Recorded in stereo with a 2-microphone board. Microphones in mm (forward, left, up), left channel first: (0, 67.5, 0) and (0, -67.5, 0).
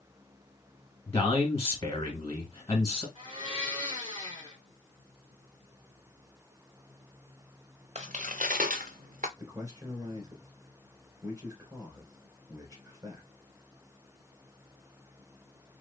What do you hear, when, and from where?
1.1 s a man speaking: 20° left (ahead or behind), 1.4 m
3.1 s a blender: 40° right (ahead or behind), 2.5 m
8.0 s footsteps: 50° right (ahead or behind), 0.9 m; by 9.3 s 65° right (ahead or behind), 1.0 m
9.4 s a man speaking: 25° right (ahead or behind), 2.5 m